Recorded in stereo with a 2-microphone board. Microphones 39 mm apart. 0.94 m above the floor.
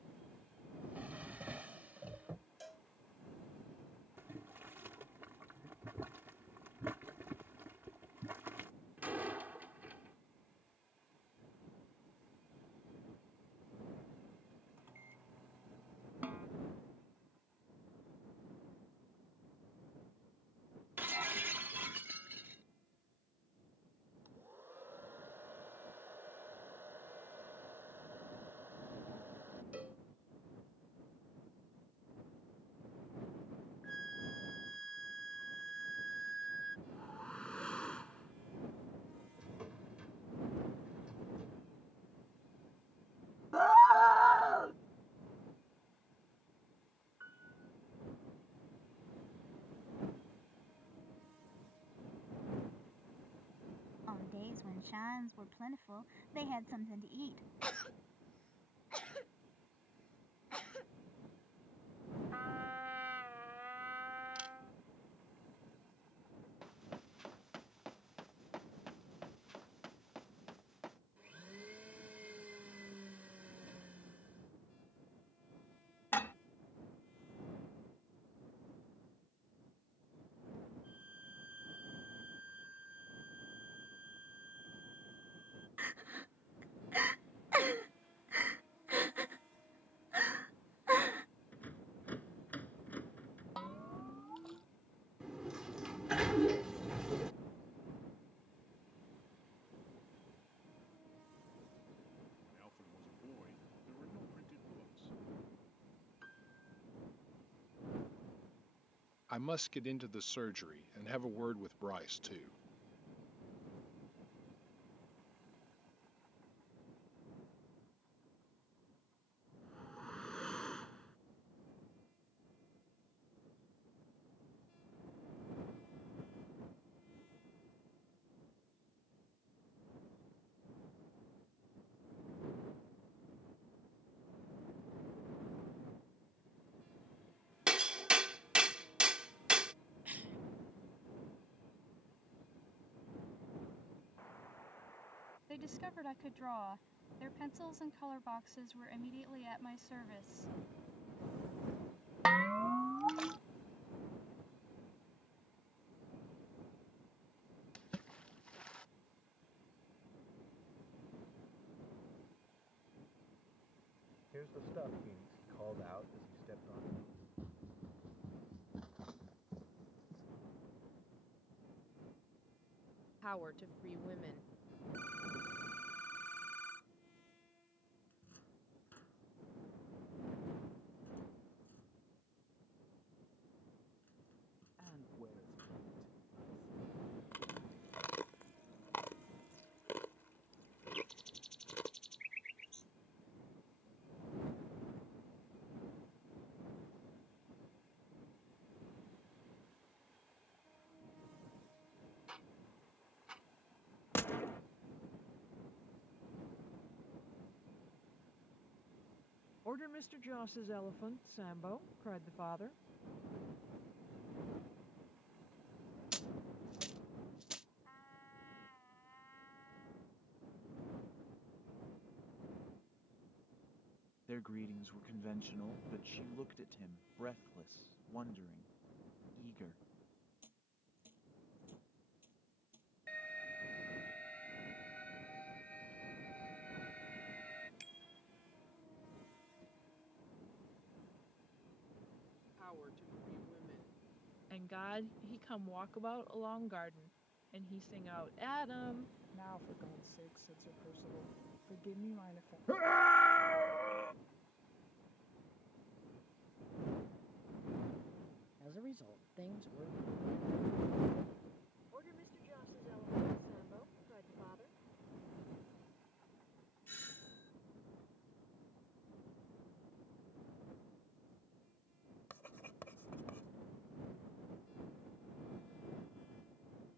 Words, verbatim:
Days when shines were plentiful, they had something to eat. I must get into the surgery and have a word with Bryce, too. They discovered I could draw. Their pencils and color boxes were immediately at my service. Here's the stuff, Phoenix, he called out as he stepped on me. Power to free women. And where's Order Mister Joss's elephant, Sambo, cried the father. Their greetings were conventional, but she looked at him, breathless, wondering, eager. Power to free women. And God, he come walk about a long garden, and he sing out, Adam! Now, for God's sake, said Sir Percival, forgive me mine offense. As a result, things were... Order Mister Joss's elephant, Sambo, cried the father.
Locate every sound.
0.8 s a drawer: 40° right (ahead or behind)
2.6 s a cowbell: 5° right (ahead or behind)
4.2 s boiling: 75° right (ahead or behind)
9.0 s a door slam: 50° right (ahead or behind)
14.8 s a microwave: 80° right
16.2 s a snare drum: 45° right (ahead or behind)
21.0 s breaking glass: 60° right (ahead or behind)
24.2 s a hair dryer: 70° right (ahead or behind)
29.7 s a cowbell: 40° right (ahead or behind)
33.8 s a flute: 15° left (ahead or behind)
36.9 s a whoosh: 25° left (ahead or behind)
39.4 s a drawer: 30° right (ahead or behind)
43.5 s a scream: 5° right (ahead or behind)
47.2 s a piano: 75° right (ahead or behind)
54.1 s a woman speaking: 65° right (ahead or behind)
57.6 s a cough: 30° left (ahead or behind)
62.3 s a trumpet: 65° right (ahead or behind)
64.3 s a camera shutter: 35° right (ahead or behind)
66.6 s running footsteps: 10° right (ahead or behind)
71.2 s a blender: 40° right (ahead or behind)
76.1 s dishes clattering: 70° left (ahead or behind)
80.8 s a violin: 35° right (ahead or behind)
85.8 s crying: 55° right (ahead or behind)
91.5 s a rattle: 45° left (ahead or behind)
93.6 s a bell: 15° left (ahead or behind)
95.2 s a sliding door: 15° right (ahead or behind)
102.4 s a man speaking: 5° right (ahead or behind)
106.2 s a piano: centre (ahead or behind)
109.3 s a man speaking: 10° left (ahead or behind)
119.6 s a whoosh: 20° left (ahead or behind)
137.7 s hammering: 25° right (ahead or behind)
140.1 s a cough: 45° right (ahead or behind)
144.2 s an explosion: 85° left
145.5 s a woman speaking: 10° right (ahead or behind)
152.2 s a bell: 20° right (ahead or behind)
157.8 s a splash: 25° left (ahead or behind)
164.3 s a man speaking: 35° right (ahead or behind)
166.9 s running footsteps: 55° right (ahead or behind); by 170.2 s 5° right (ahead or behind)
173.2 s a woman speaking: 25° left (ahead or behind)
174.9 s a phone ringing: 60° left (ahead or behind)
178.1 s a cupboard door: 55° left (ahead or behind)
184.8 s a man speaking: 25° right (ahead or behind)
187.3 s chewing: 75° left (ahead or behind)
190.9 s a bird: 15° left (ahead or behind)
202.3 s ticking: 30° right (ahead or behind)
204.2 s a gunshot: 75° left (ahead or behind)
209.7 s a woman speaking: 55° left (ahead or behind)
216.1 s a dropped coin: 20° right (ahead or behind)
217.8 s a trumpet: 85° left
224.3 s a man speaking: 55° left (ahead or behind)
230.4 s a dropped coin: 65° right (ahead or behind)
233.1 s an alarm: 35° left (ahead or behind)
237.8 s a bicycle bell: 15° left (ahead or behind)
242.6 s a woman speaking: centre (ahead or behind)
244.5 s a woman speaking: 20° left (ahead or behind)
249.3 s a woman speaking: 70° left (ahead or behind)
252.7 s a scream: 60° left (ahead or behind)
258.6 s a man speaking: 40° right (ahead or behind)
261.9 s a woman speaking: 60° right (ahead or behind)
266.9 s a doorbell: 65° left (ahead or behind)
272.3 s writing: 65° left (ahead or behind)